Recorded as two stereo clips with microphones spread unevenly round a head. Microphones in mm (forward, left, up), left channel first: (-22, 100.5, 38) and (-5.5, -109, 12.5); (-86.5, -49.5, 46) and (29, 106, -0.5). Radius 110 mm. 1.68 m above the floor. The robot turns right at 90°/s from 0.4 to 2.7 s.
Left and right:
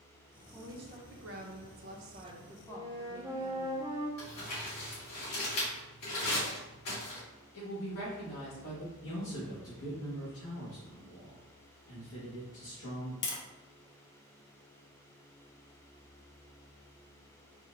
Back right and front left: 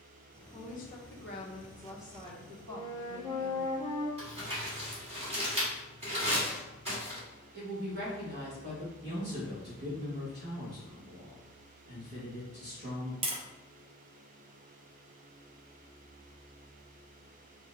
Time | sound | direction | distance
0.4 | a woman speaking | 175° left | 0.8 m
2.7 | a flute | 160° right | 0.8 m
4.2 | crumpling | 115° left | 2.0 m
7.5 | a woman speaking | 95° left | 1.6 m
9.0 | a man speaking | 115° left | 1.4 m
13.2 | tapping | 120° left | 0.6 m